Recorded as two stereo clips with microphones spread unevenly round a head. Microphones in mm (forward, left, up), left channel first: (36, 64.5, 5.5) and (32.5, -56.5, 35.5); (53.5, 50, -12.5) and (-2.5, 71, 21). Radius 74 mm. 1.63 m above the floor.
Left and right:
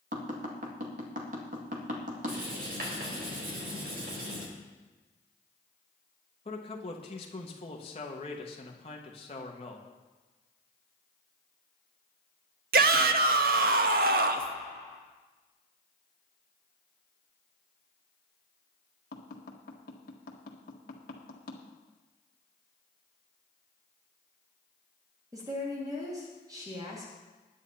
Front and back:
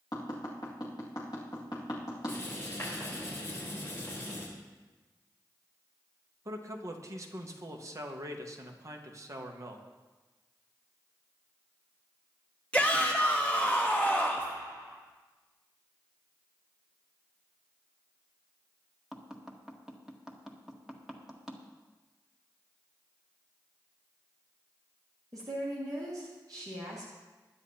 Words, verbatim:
Put a couple of teaspoons full of saleratus in a pint of sour milk. Get off! Is there any news? She asked.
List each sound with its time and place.
0.1 s tapping: 90° right, 1.9 m
2.2 s writing: 95° right, 4 m
6.5 s a man speaking: 145° left, 1.4 m
12.7 s a shout: 95° right, 1.0 m
19.1 s tapping: 95° left, 1.8 m
25.3 s a woman speaking: 160° right, 1.8 m